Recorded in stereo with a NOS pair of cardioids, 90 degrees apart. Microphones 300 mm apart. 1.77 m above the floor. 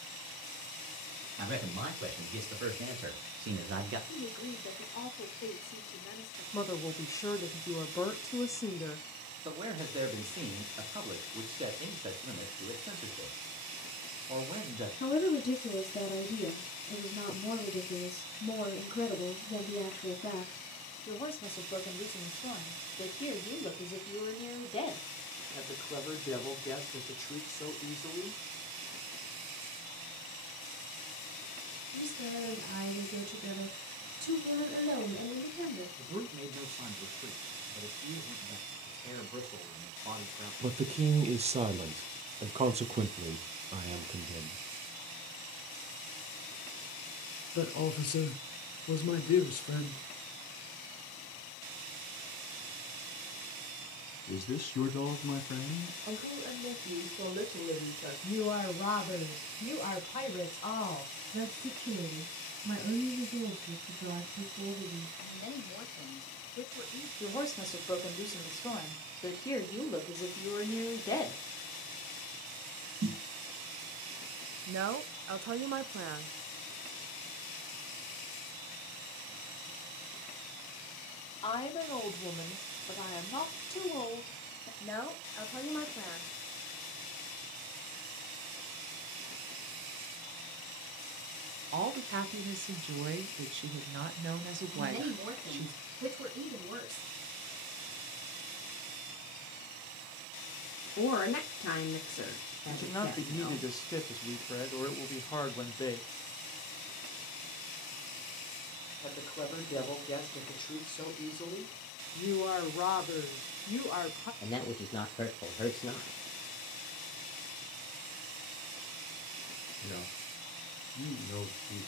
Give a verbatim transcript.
I reckon my question gets the first answer, seeing as I've got... He agreed that the awful fate seemed to menace them. Mother will be sure that you are burnt to a cinder. But where has there been seen a public which set any such limits to its censorship? Or when does... However ridiculous that idea, it was not more ridiculous, more incredible than the actual fact. Your horse must have broken loose in the storm, but here you look as if you were nearly dead. Had the clever devil guessed at the truth so easily? Mister and I will go together, together alone and independent. The brute made no sign of retreat, but his ears went back, his hair bristled, and his body trembled. But the king is silent, and consequently, I am condemned. That officer was my dearest friend. Is this your dog, my friend? Uncle and nephew so little in each other. You are robbers. You are pirates all. That's security. My only resource was to drive people over you. And many more things, which were each. Your horse must have broken loose in the storm, but here you look as if you were nearly dead. No, I'll tell you my plan. I'm an old woman, but I am not too old. No, I'll tell you my plan. All the happiness and joy that she had not known as a wife. Many more things, she... which were even worse. Or a necktie mixer. It should not be kneaded as stiff as wheat bread, or it will be hard when baked. Had the clever devil guessed at the truth so easily? You are robbers. You are... And that which is not hurtful hurts not. No. You know truth.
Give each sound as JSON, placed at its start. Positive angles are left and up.
{"t": 1.4, "sound": "a man speaking", "azimuth_deg": -45, "distance_m": 2.0}
{"t": 4.1, "sound": "a woman speaking", "azimuth_deg": 45, "distance_m": 0.9}
{"t": 6.5, "sound": "a woman speaking", "azimuth_deg": 10, "distance_m": 0.7}
{"t": 9.4, "sound": "a man speaking", "azimuth_deg": -20, "distance_m": 1.4}
{"t": 15.0, "sound": "a woman speaking", "azimuth_deg": 30, "distance_m": 1.6}
{"t": 21.1, "sound": "a woman speaking", "azimuth_deg": 20, "distance_m": 1.0}
{"t": 25.5, "sound": "a man speaking", "azimuth_deg": 10, "distance_m": 1.5}
{"t": 31.9, "sound": "a woman speaking", "azimuth_deg": -35, "distance_m": 2.0}
{"t": 36.0, "sound": "a man speaking", "azimuth_deg": -20, "distance_m": 1.1}
{"t": 40.6, "sound": "a woman speaking", "azimuth_deg": -20, "distance_m": 0.6}
{"t": 47.5, "sound": "a man speaking", "azimuth_deg": 50, "distance_m": 0.8}
{"t": 54.3, "sound": "a man speaking", "azimuth_deg": 60, "distance_m": 1.1}
{"t": 56.0, "sound": "a woman speaking", "azimuth_deg": -35, "distance_m": 1.9}
{"t": 58.2, "sound": "a woman speaking", "azimuth_deg": 20, "distance_m": 1.8}
{"t": 61.3, "sound": "a woman speaking", "azimuth_deg": -45, "distance_m": 2.5}
{"t": 65.2, "sound": "a woman speaking", "azimuth_deg": 70, "distance_m": 0.9}
{"t": 67.2, "sound": "a woman speaking", "azimuth_deg": 10, "distance_m": 1.3}
{"t": 73.0, "sound": "a snare drum", "azimuth_deg": -45, "distance_m": 1.4}
{"t": 74.7, "sound": "a woman speaking", "azimuth_deg": -50, "distance_m": 0.5}
{"t": 81.4, "sound": "a woman speaking", "azimuth_deg": 20, "distance_m": 1.0}
{"t": 84.8, "sound": "a woman speaking", "azimuth_deg": 5, "distance_m": 1.2}
{"t": 91.7, "sound": "a woman speaking", "azimuth_deg": -40, "distance_m": 0.7}
{"t": 94.7, "sound": "a woman speaking", "azimuth_deg": -55, "distance_m": 2.0}
{"t": 101.0, "sound": "a woman speaking", "azimuth_deg": 45, "distance_m": 0.8}
{"t": 102.7, "sound": "a man speaking", "azimuth_deg": 10, "distance_m": 0.6}
{"t": 109.0, "sound": "a man speaking", "azimuth_deg": 15, "distance_m": 1.4}
{"t": 112.2, "sound": "a woman speaking", "azimuth_deg": 55, "distance_m": 0.7}
{"t": 114.4, "sound": "a man speaking", "azimuth_deg": 15, "distance_m": 0.5}
{"t": 119.8, "sound": "a man speaking", "azimuth_deg": 35, "distance_m": 1.0}